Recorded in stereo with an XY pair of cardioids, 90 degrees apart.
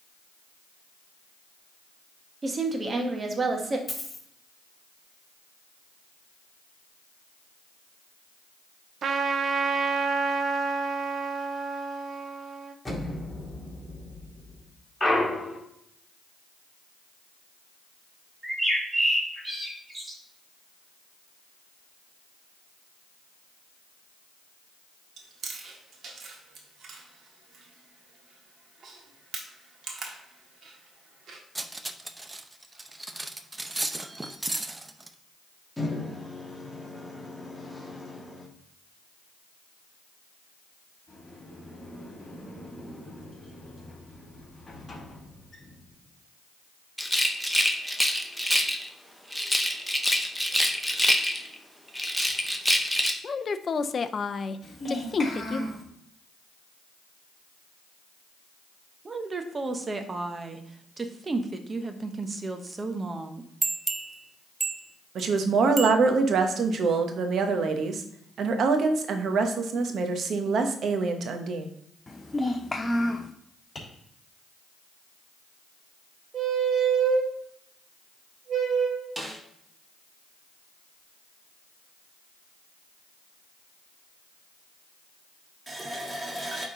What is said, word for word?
You seem to be angry as well as sick. Say I, to think that you... Wonderful, say I, to think that you have been concealed so long. But she was more elaborately dressed and jeweled than the other ladies, and her elegance and her restlessness made her seem less alien to Undine.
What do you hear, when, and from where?
2.4 s a woman speaking: 40° right, 1.4 m
3.9 s a dropped coin: 30° left, 2.5 m
9.0 s a trumpet: 60° right, 0.6 m
12.8 s an explosion: 5° left, 2 m
15.0 s a clunk: 15° left, 1.8 m
18.4 s a bird: 25° right, 2.5 m
25.2 s chewing: 70° right, 1.4 m
31.6 s cutlery clinking: 20° right, 0.6 m
35.8 s a microwave: 5° left, 1.5 m
41.1 s a sliding door: 30° left, 3.5 m
47.0 s a rattle: straight ahead, 0.9 m
53.2 s a woman speaking: 45° left, 0.6 m
54.6 s a child speaking: 25° left, 3.5 m
59.0 s a woman speaking: 30° right, 1.0 m
63.6 s a bell: 30° right, 0.6 m
65.2 s a woman speaking: 65° right, 1.0 m
72.1 s a child speaking: 15° left, 0.6 m
73.8 s tapping: 25° left, 4 m
76.3 s a squeak: 60° right, 2.0 m
79.2 s a snare drum: 15° right, 1.5 m
85.7 s a running tap: 25° right, 1.4 m